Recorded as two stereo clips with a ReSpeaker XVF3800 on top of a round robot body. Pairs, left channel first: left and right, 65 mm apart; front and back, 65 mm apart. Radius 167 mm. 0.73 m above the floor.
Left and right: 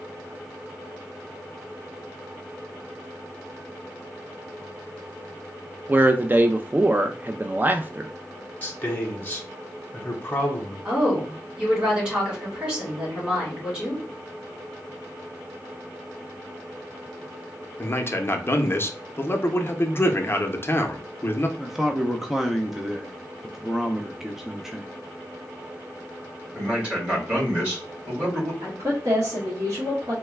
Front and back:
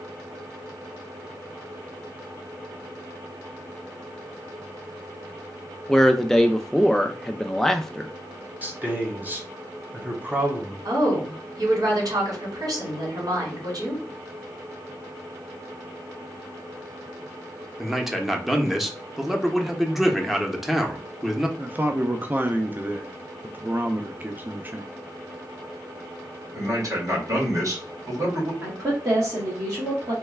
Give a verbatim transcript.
Where the day before had been laughter. Days. Her problem. Oh, you would rather talk of her person than her mind, would you? The knight had not done this, the leper would have been driven out of the town, with no- I thought we were climbing today, but the barometer gives no change. The knight had not done this, the leper would- I put this in the usual place.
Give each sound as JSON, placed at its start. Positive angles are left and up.
{"t": 5.9, "sound": "a man speaking", "azimuth_deg": -80, "distance_m": 0.5}
{"t": 8.6, "sound": "a man speaking", "azimuth_deg": 135, "distance_m": 1.3}
{"t": 10.8, "sound": "a woman speaking", "azimuth_deg": -160, "distance_m": 2.0}
{"t": 17.8, "sound": "a man speaking", "azimuth_deg": 95, "distance_m": 0.8}
{"t": 21.6, "sound": "a man speaking", "azimuth_deg": -170, "distance_m": 0.6}
{"t": 26.5, "sound": "a man speaking", "azimuth_deg": -155, "distance_m": 2.0}
{"t": 28.6, "sound": "a woman speaking", "azimuth_deg": -135, "distance_m": 1.4}